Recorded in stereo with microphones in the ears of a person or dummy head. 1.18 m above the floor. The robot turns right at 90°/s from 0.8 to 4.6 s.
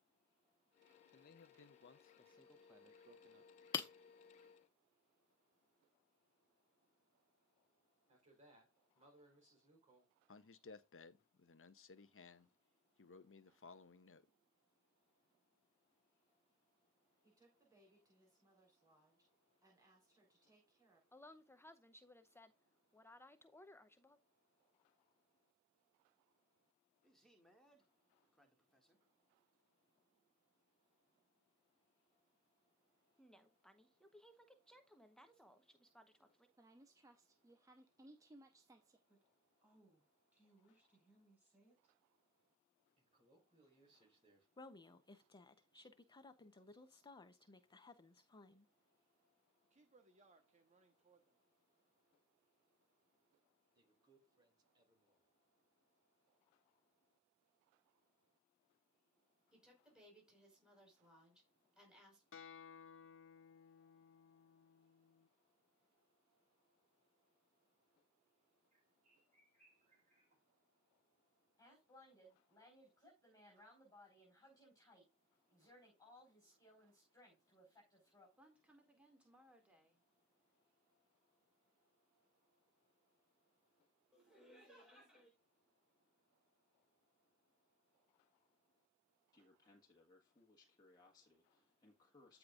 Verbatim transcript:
Can they have been once a single planet broken up? After that, Mother and Missus Newcomb... On his deathbed, with an unsteady hand, he wrote me the following note. He took the baby to his mother's lodge and asked her to take care of... Alone with her husband, she would have said, "What ought I to order, Archibald?" "Is he mad?" cried the professor. "No, Bunny, he'll behave like a gentleman, that is all," she responded haughtily. "But I mistrust you haven't any too much sense yet." "Oh, do you wish to hear me say it?" In colloquial usage, there's... Romeo, if dead, should be cut up into little stars to make the heavens fine. The keeper of the yard came running toward them. They were good friends evermore. He took the baby to his mother's lodge and asked... Half-blinded, Lanyard clipped the man round the body and hugged him tight, exerting all his skill and strength to effect a throw. "Blunt cometh again tomorrow day." She repented of her foolish curiosity and cursed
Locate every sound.
1.1 s a man speaking: 45° left, 0.5 m; by 3.5 s 100° right, 0.5 m
3.7 s breaking glass: 20° left (ahead or behind), 0.9 m; by 3.9 s 30° left (ahead or behind), 0.9 m
8.1 s a man speaking: 35° right (ahead or behind), 3.5 m
10.3 s a man speaking: 55° left (ahead or behind), 0.7 m
17.2 s a woman speaking: 15° right (ahead or behind), 3.5 m
21.1 s a woman speaking: 15° left (ahead or behind), 0.6 m
27.0 s a man speaking: 5° left (ahead or behind), 1.9 m
33.2 s a woman speaking: 5° left (ahead or behind), 0.9 m
36.6 s a woman speaking: 15° right (ahead or behind), 0.7 m
39.1 s a woman speaking: 5° right (ahead or behind), 5 m
43.0 s a man speaking: 35° right (ahead or behind), 6 m
44.6 s a woman speaking: 30° left (ahead or behind), 0.7 m
49.6 s a man speaking: 35° right (ahead or behind), 1.0 m
53.8 s a man speaking: 25° right (ahead or behind), 2.5 m
59.5 s a woman speaking: 5° right (ahead or behind), 5 m
62.3 s a guitar: 60° left (ahead or behind), 0.6 m
68.7 s a bird: 35° right (ahead or behind), 3.5 m
71.6 s a woman speaking: 20° left (ahead or behind), 4.5 m
78.4 s a woman speaking: 5° right (ahead or behind), 2 m
84.1 s laughter: centre (ahead or behind), 4 m
89.3 s a man speaking: 20° left (ahead or behind), 1.3 m